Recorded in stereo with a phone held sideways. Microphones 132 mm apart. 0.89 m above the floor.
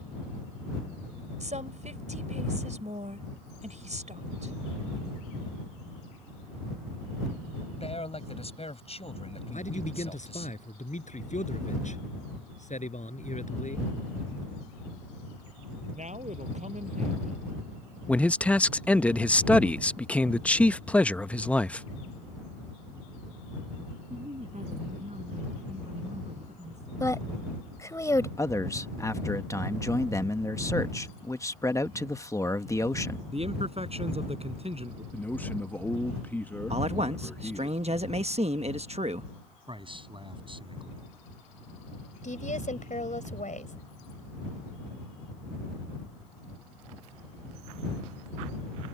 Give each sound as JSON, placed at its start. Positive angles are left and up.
{"t": 1.4, "sound": "a woman speaking", "side_deg": -70}
{"t": 7.8, "sound": "a man speaking", "side_deg": 55}
{"t": 9.5, "sound": "a man speaking", "side_deg": 70}
{"t": 15.9, "sound": "a man speaking", "side_deg": -70}
{"t": 18.1, "sound": "a man speaking", "side_deg": 10}
{"t": 24.1, "sound": "a woman speaking", "side_deg": -65}
{"t": 27.0, "sound": "a woman speaking", "side_deg": 25}
{"t": 28.4, "sound": "a man speaking", "side_deg": 25}
{"t": 33.3, "sound": "a man speaking", "side_deg": -55}
{"t": 35.1, "sound": "a man speaking", "side_deg": 15}
{"t": 36.7, "sound": "a man speaking", "side_deg": -55}
{"t": 39.7, "sound": "a man speaking", "side_deg": -40}
{"t": 42.2, "sound": "a woman speaking", "side_deg": 85}